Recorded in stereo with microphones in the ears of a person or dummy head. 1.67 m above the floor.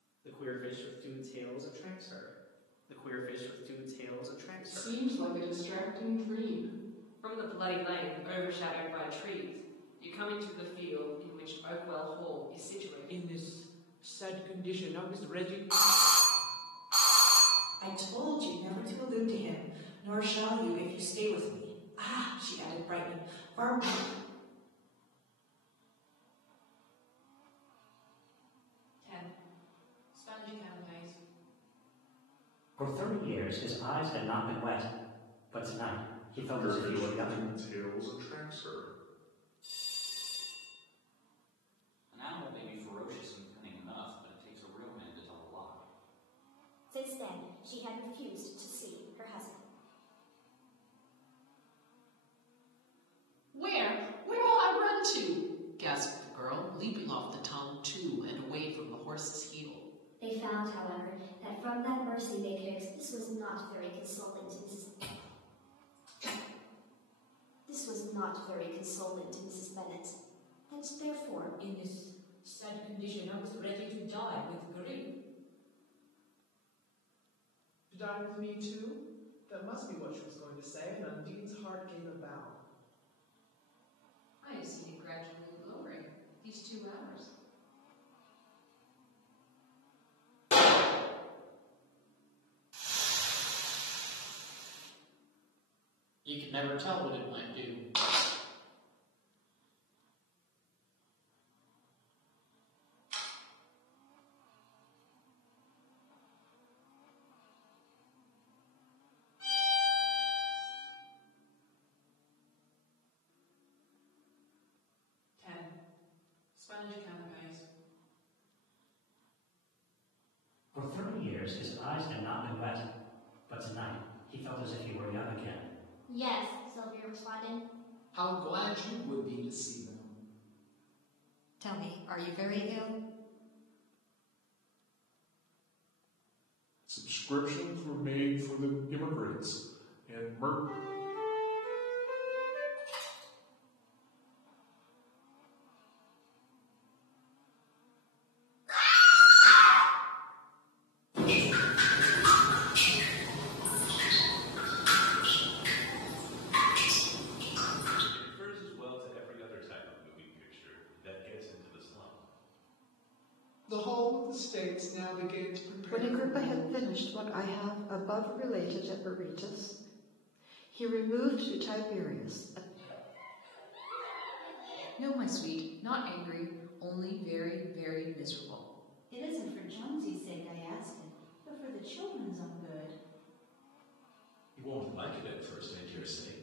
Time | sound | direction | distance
0.2 | a man speaking | 60° left (ahead or behind) | 1.1 m
2.9 | a man speaking | 70° left (ahead or behind) | 0.7 m
4.6 | a woman speaking | 30° right (ahead or behind) | 1.6 m
7.2 | a woman speaking | 65° left (ahead or behind) | 1.0 m
13.1 | a woman speaking | 10° left (ahead or behind) | 0.5 m
15.7 | a doorbell | centre (ahead or behind) | 0.7 m
17.8 | a woman speaking | 50° right (ahead or behind) | 1.0 m
23.8 | a snare drum | 20° left (ahead or behind) | 0.9 m
29.0 | a woman speaking | 50° left (ahead or behind) | 1.5 m
32.8 | a man speaking | 10° left (ahead or behind) | 0.5 m
36.4 | a man speaking | 55° left (ahead or behind) | 1.1 m
39.6 | a bell | 25° left (ahead or behind) | 1.0 m
42.1 | a man speaking | 20° right (ahead or behind) | 1.0 m
46.9 | a woman speaking | 15° right (ahead or behind) | 0.5 m
53.5 | a woman speaking | 90° right | 0.8 m
60.2 | a woman speaking | 40° right (ahead or behind) | 1.7 m
63.0 | a woman speaking | 65° right (ahead or behind) | 1.7 m
65.0 | chewing | 5° left (ahead or behind) | 1.8 m
67.7 | a woman speaking | 80° left | 0.9 m
71.6 | a woman speaking | 70° left (ahead or behind) | 1.9 m
77.9 | a woman speaking | 45° left (ahead or behind) | 1.2 m
84.4 | a woman speaking | 85° left | 1.4 m
90.5 | a gunshot | 40° left (ahead or behind) | 0.7 m
92.7 | a splash | 70° right (ahead or behind) | 0.6 m
96.3 | a man speaking | 30° right (ahead or behind) | 0.7 m
98.0 | crushing | 5° left (ahead or behind) | 0.8 m
103.1 | a camera shutter | 40° right (ahead or behind) | 0.8 m
109.4 | a violin | 80° left | 1.7 m
115.4 | a woman speaking | 10° left (ahead or behind) | 1.8 m
120.7 | a man speaking | 50° left (ahead or behind) | 1.6 m
126.1 | a woman speaking | 80° left | 0.6 m
128.1 | a woman speaking | 25° left (ahead or behind) | 1.4 m
131.6 | a woman speaking | 80° left | 0.6 m
136.9 | a man speaking | 10° left (ahead or behind) | 0.8 m
140.7 | a flute | 5° right (ahead or behind) | 1.0 m
142.8 | a dropped coin | 10° left (ahead or behind) | 1.4 m
148.7 | a scream | 55° left (ahead or behind) | 0.9 m
151.2 | dripping | 55° left (ahead or behind) | 1.3 m
158.1 | a man speaking | centre (ahead or behind) | 1.3 m
163.7 | a woman speaking | 35° left (ahead or behind) | 0.9 m
165.9 | a woman speaking | 15° left (ahead or behind) | 0.5 m
172.7 | a giggle | 35° left (ahead or behind) | 0.9 m
175.0 | a woman speaking | 75° left (ahead or behind) | 0.7 m
179.1 | a woman speaking | 5° left (ahead or behind) | 1.4 m
184.6 | a man speaking | 40° left (ahead or behind) | 1.6 m